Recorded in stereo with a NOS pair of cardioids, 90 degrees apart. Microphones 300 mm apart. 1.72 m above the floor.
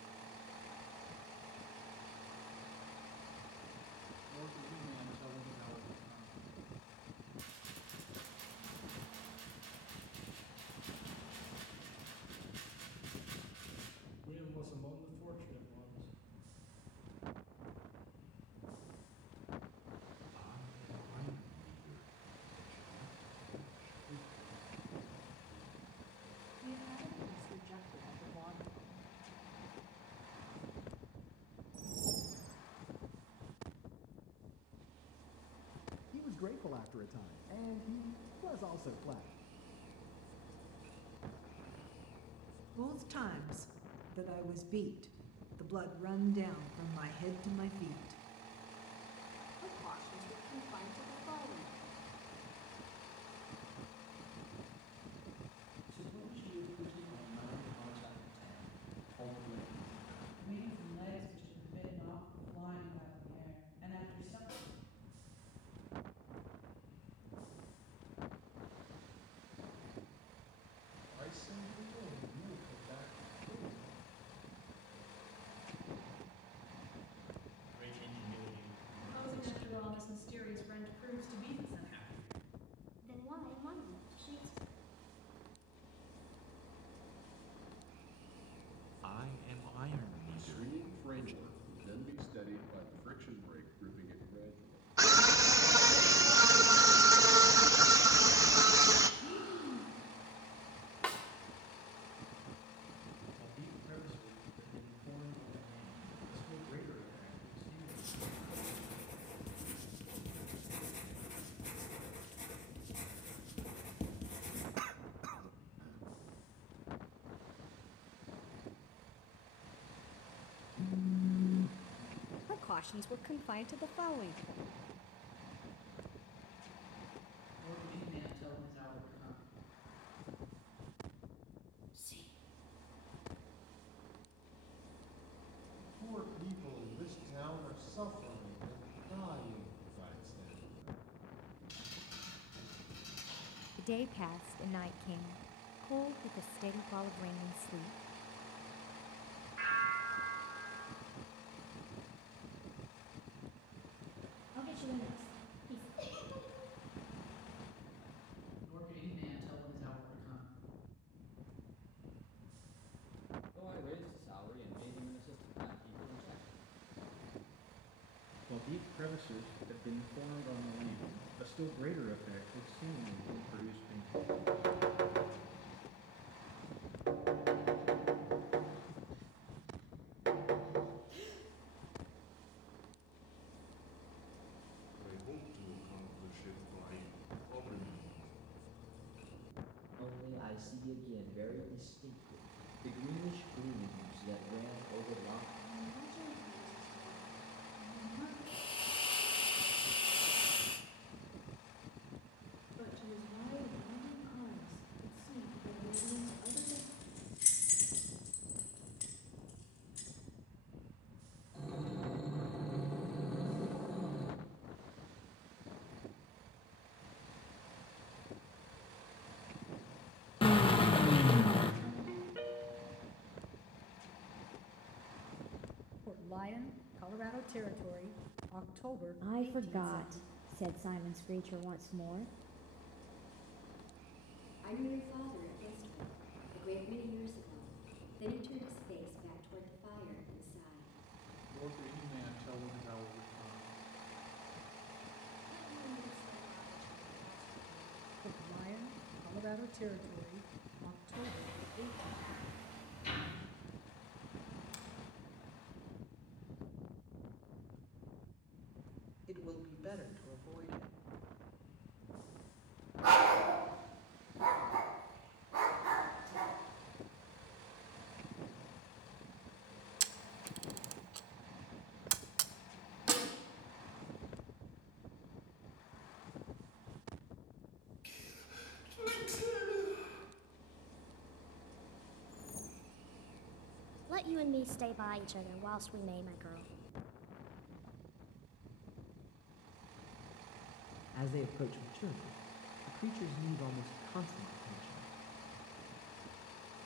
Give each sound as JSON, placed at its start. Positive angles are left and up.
{"t": 4.3, "sound": "a man speaking", "azimuth_deg": -10, "distance_m": 3.0}
{"t": 7.4, "sound": "a rattle", "azimuth_deg": -55, "distance_m": 4.5}
{"t": 14.2, "sound": "a man speaking", "azimuth_deg": 25, "distance_m": 8.0}
{"t": 20.3, "sound": "a man speaking", "azimuth_deg": -50, "distance_m": 4.5}
{"t": 26.6, "sound": "a woman speaking", "azimuth_deg": -10, "distance_m": 3.0}
{"t": 31.7, "sound": "a whoosh", "azimuth_deg": -60, "distance_m": 0.8}
{"t": 36.1, "sound": "a man speaking", "azimuth_deg": 65, "distance_m": 0.8}
{"t": 42.8, "sound": "a woman speaking", "azimuth_deg": -65, "distance_m": 1.0}
{"t": 49.6, "sound": "a woman speaking", "azimuth_deg": 15, "distance_m": 4.0}
{"t": 55.9, "sound": "a man speaking", "azimuth_deg": 25, "distance_m": 7.5}
{"t": 60.4, "sound": "a woman speaking", "azimuth_deg": 25, "distance_m": 8.5}
{"t": 64.5, "sound": "a snare drum", "azimuth_deg": 70, "distance_m": 9.0}
{"t": 71.1, "sound": "a man speaking", "azimuth_deg": -15, "distance_m": 4.5}
{"t": 77.6, "sound": "a man speaking", "azimuth_deg": -65, "distance_m": 6.0}
{"t": 79.0, "sound": "a woman speaking", "azimuth_deg": 35, "distance_m": 8.0}
{"t": 83.0, "sound": "a woman speaking", "azimuth_deg": -5, "distance_m": 4.0}
{"t": 89.0, "sound": "a man speaking", "azimuth_deg": -60, "distance_m": 1.0}
{"t": 90.3, "sound": "a man speaking", "azimuth_deg": -45, "distance_m": 2.5}
{"t": 95.0, "sound": "a scream", "azimuth_deg": -10, "distance_m": 1.1}
{"t": 99.2, "sound": "breathing", "azimuth_deg": 35, "distance_m": 8.5}
{"t": 101.0, "sound": "a snare drum", "azimuth_deg": 5, "distance_m": 2.5}
{"t": 103.4, "sound": "a man speaking", "azimuth_deg": 35, "distance_m": 6.0}
{"t": 107.9, "sound": "writing", "azimuth_deg": 25, "distance_m": 2.0}
{"t": 114.8, "sound": "a cough", "azimuth_deg": -65, "distance_m": 0.6}
{"t": 120.8, "sound": "a phone buzzing", "azimuth_deg": 45, "distance_m": 0.6}
{"t": 122.5, "sound": "a woman speaking", "azimuth_deg": 25, "distance_m": 0.5}
{"t": 127.6, "sound": "a man speaking", "azimuth_deg": 45, "distance_m": 8.0}
{"t": 131.9, "sound": "whispering", "azimuth_deg": 55, "distance_m": 3.5}
{"t": 135.8, "sound": "a man speaking", "azimuth_deg": -20, "distance_m": 4.5}
{"t": 141.7, "sound": "dripping", "azimuth_deg": 50, "distance_m": 5.5}
{"t": 143.8, "sound": "a woman speaking", "azimuth_deg": 60, "distance_m": 0.5}
{"t": 149.6, "sound": "a bell", "azimuth_deg": -35, "distance_m": 2.5}
{"t": 154.5, "sound": "a woman speaking", "azimuth_deg": -35, "distance_m": 2.0}
{"t": 156.0, "sound": "a giggle", "azimuth_deg": 45, "distance_m": 3.0}
{"t": 158.7, "sound": "a man speaking", "azimuth_deg": 60, "distance_m": 8.5}
{"t": 163.6, "sound": "a man speaking", "azimuth_deg": 20, "distance_m": 2.0}
{"t": 168.5, "sound": "a man speaking", "azimuth_deg": -40, "distance_m": 1.7}
{"t": 174.1, "sound": "knocking", "azimuth_deg": -40, "distance_m": 1.0}
{"t": 181.1, "sound": "a gasp", "azimuth_deg": -20, "distance_m": 2.5}
{"t": 185.0, "sound": "a man speaking", "azimuth_deg": 55, "distance_m": 3.0}
{"t": 190.0, "sound": "a man speaking", "azimuth_deg": -50, "distance_m": 1.9}
{"t": 195.6, "sound": "a woman speaking", "azimuth_deg": 15, "distance_m": 3.0}
{"t": 198.5, "sound": "a hiss", "azimuth_deg": 20, "distance_m": 0.9}
{"t": 202.8, "sound": "a woman speaking", "azimuth_deg": 40, "distance_m": 5.0}
{"t": 205.9, "sound": "keys jangling", "azimuth_deg": 65, "distance_m": 4.5}
{"t": 211.5, "sound": "breathing", "azimuth_deg": 0, "distance_m": 3.0}
{"t": 220.4, "sound": "a drill", "azimuth_deg": 15, "distance_m": 1.0}
{"t": 221.8, "sound": "a ringtone", "azimuth_deg": -10, "distance_m": 3.5}
{"t": 226.1, "sound": "a woman speaking", "azimuth_deg": -5, "distance_m": 1.8}
{"t": 229.2, "sound": "a woman speaking", "azimuth_deg": -20, "distance_m": 0.5}
{"t": 234.6, "sound": "a woman speaking", "azimuth_deg": 50, "distance_m": 3.5}
{"t": 241.5, "sound": "a man speaking", "azimuth_deg": -20, "distance_m": 2.5}
{"t": 245.5, "sound": "a woman speaking", "azimuth_deg": -45, "distance_m": 4.0}
{"t": 248.2, "sound": "a woman speaking", "azimuth_deg": -35, "distance_m": 1.7}
{"t": 251.1, "sound": "a sliding door", "azimuth_deg": 30, "distance_m": 8.0}
{"t": 254.7, "sound": "a finger snap", "azimuth_deg": 50, "distance_m": 1.9}
{"t": 259.3, "sound": "a woman speaking", "azimuth_deg": 0, "distance_m": 6.0}
{"t": 263.0, "sound": "a dog barking", "azimuth_deg": -70, "distance_m": 4.5}
{"t": 270.0, "sound": "a camera shutter", "azimuth_deg": -55, "distance_m": 0.5}
{"t": 273.1, "sound": "a snare drum", "azimuth_deg": -5, "distance_m": 5.5}
{"t": 278.0, "sound": "a sneeze", "azimuth_deg": 35, "distance_m": 7.0}
{"t": 282.3, "sound": "a whoosh", "azimuth_deg": 30, "distance_m": 1.1}
{"t": 284.1, "sound": "a woman speaking", "azimuth_deg": -50, "distance_m": 0.6}
{"t": 291.1, "sound": "a man speaking", "azimuth_deg": 45, "distance_m": 0.9}